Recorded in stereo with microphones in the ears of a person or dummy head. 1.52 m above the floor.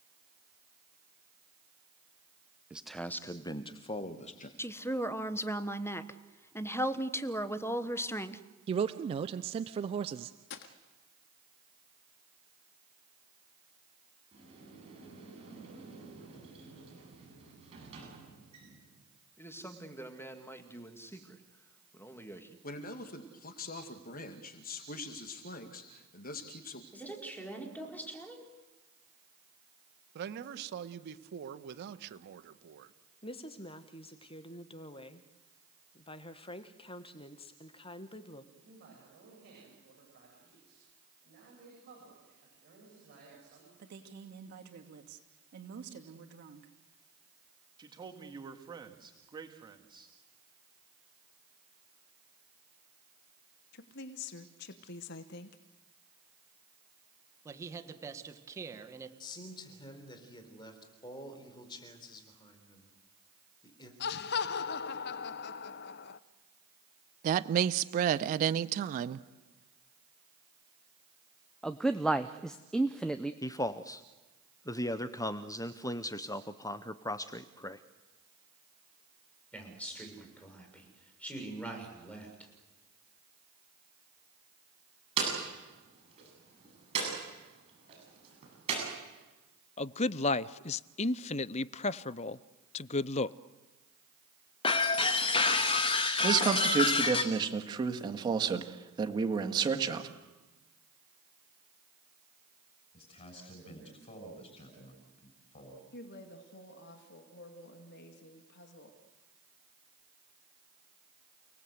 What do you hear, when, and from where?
2.7 s a man speaking: 5° right (ahead or behind), 0.9 m; by 4.5 s 45° left (ahead or behind), 1.8 m
4.6 s a woman speaking: 10° left (ahead or behind), 1.2 m
8.7 s a man speaking: 35° right (ahead or behind), 0.7 m
10.5 s a gunshot: 60° left (ahead or behind), 1.4 m
14.3 s a sliding door: 40° right (ahead or behind), 9 m
19.4 s a man speaking: 20° left (ahead or behind), 1.7 m
22.6 s a man speaking: 55° left (ahead or behind), 2 m
26.9 s a woman speaking: 5° left (ahead or behind), 4.5 m
30.1 s a man speaking: 70° right (ahead or behind), 1.2 m
33.2 s a woman speaking: 35° left (ahead or behind), 1.3 m
38.5 s a man speaking: 65° right (ahead or behind), 9 m
43.8 s a woman speaking: 55° right (ahead or behind), 2.5 m
47.8 s a man speaking: 20° right (ahead or behind), 1.8 m
53.7 s a woman speaking: 65° left (ahead or behind), 1.1 m
57.5 s a man speaking: 25° right (ahead or behind), 1.7 m
59.2 s a man speaking: 20° left (ahead or behind), 4 m
64.0 s laughter: 60° left (ahead or behind), 0.8 m
67.2 s a woman speaking: 55° right (ahead or behind), 0.7 m
71.6 s a man speaking: 10° left (ahead or behind), 0.6 m
73.4 s a man speaking: 25° left (ahead or behind), 0.6 m
79.5 s a man speaking: 5° left (ahead or behind), 6.5 m
85.2 s hammering: 40° right (ahead or behind), 8.5 m
89.8 s a man speaking: 35° left (ahead or behind), 0.6 m
94.6 s breaking glass: 35° left (ahead or behind), 1.2 m
96.2 s a man speaking: 30° right (ahead or behind), 2.0 m
102.9 s a man speaking: 40° left (ahead or behind), 6 m
105.9 s a woman speaking: 65° left (ahead or behind), 2.5 m